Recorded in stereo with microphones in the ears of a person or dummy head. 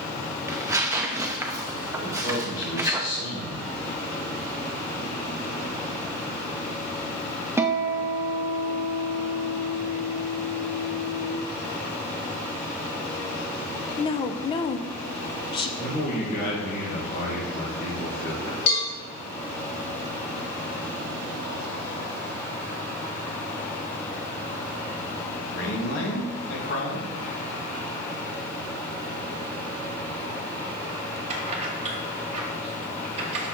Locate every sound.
0.5 s tearing paper: 10° right (ahead or behind), 0.7 m
2.0 s a man speaking: 45° left (ahead or behind), 2.5 m
7.6 s a guitar: 10° right (ahead or behind), 0.6 m
14.0 s a woman speaking: 30° left (ahead or behind), 0.5 m
15.8 s a man speaking: 55° left (ahead or behind), 2 m
18.7 s a cowbell: 30° left (ahead or behind), 2 m
25.5 s a man speaking: 65° left (ahead or behind), 1.8 m
31.3 s keys jangling: 35° right (ahead or behind), 1.3 m